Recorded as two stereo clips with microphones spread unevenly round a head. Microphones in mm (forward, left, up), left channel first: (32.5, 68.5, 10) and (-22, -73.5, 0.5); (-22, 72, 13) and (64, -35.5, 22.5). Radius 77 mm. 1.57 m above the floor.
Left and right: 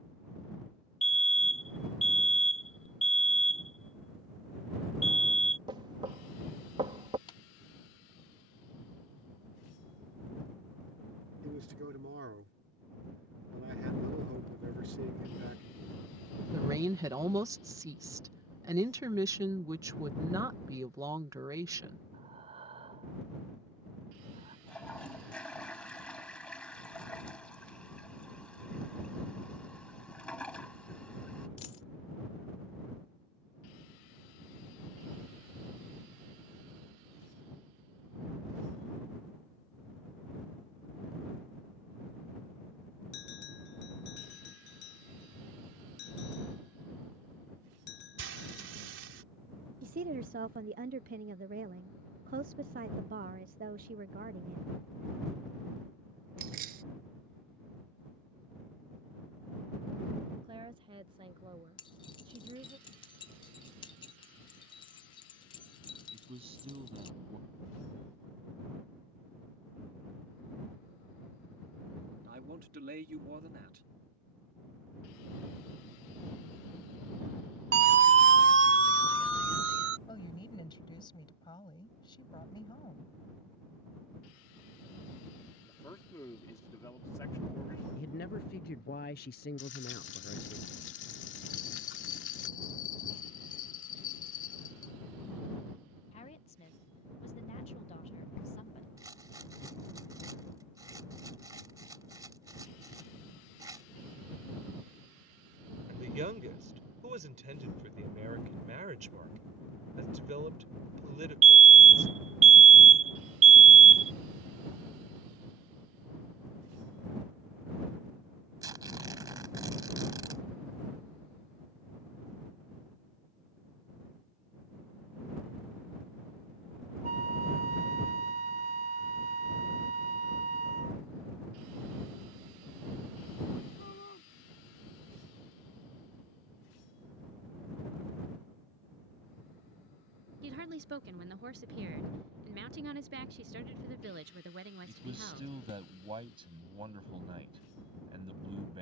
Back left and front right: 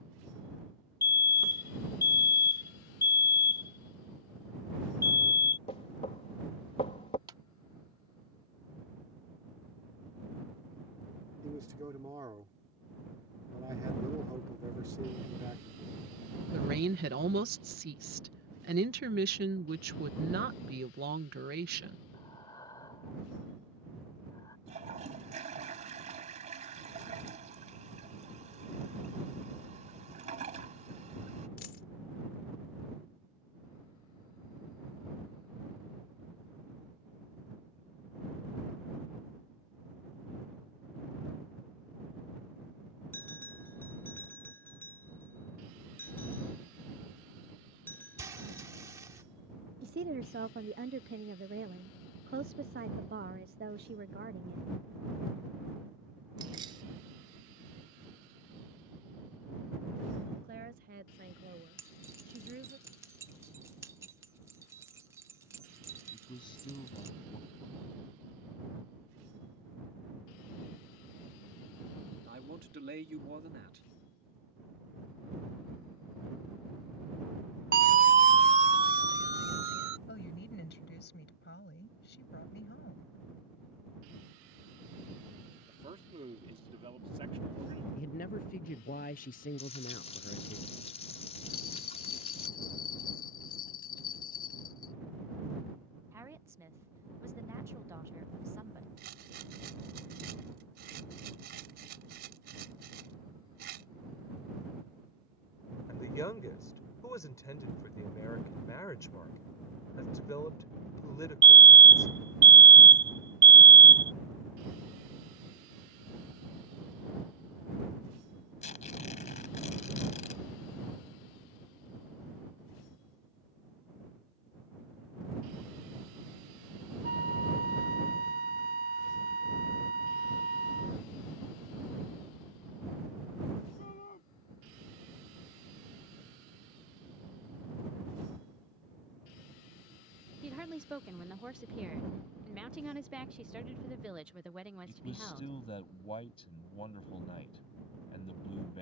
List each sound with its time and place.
1.0 s a fire alarm: 160° left
5.7 s knocking: 175° right
7.3 s a clap: 10° left
11.4 s a man speaking: 120° right
16.5 s a woman speaking: 40° right
22.1 s breathing: 160° right
24.7 s a toilet flushing: 15° right
31.6 s a dropped coin: 115° left
43.1 s a bell: 50° left
48.2 s frying: 120° right
49.8 s a woman speaking: 75° right
56.4 s keys jangling: 105° right
60.4 s a woman speaking: 50° right
61.8 s keys jangling: 15° left
66.1 s a man speaking: 170° right
72.2 s a man speaking: 80° right
77.7 s a siren: 85° right; by 80.0 s 130° right
80.1 s a woman speaking: 135° left
85.7 s a man speaking: straight ahead
88.0 s a man speaking: 100° left
89.6 s frying: 85° left
91.5 s a bell: 110° left
96.1 s a woman speaking: 20° left
99.0 s a rattle: 40° right
105.9 s a man speaking: 160° right
111.4 s a fire alarm: 105° right
118.6 s tearing paper: straight behind
127.0 s a flute: 70° right
133.8 s a shout: 95° left
140.4 s a woman speaking: 135° right
144.9 s a man speaking: 170° right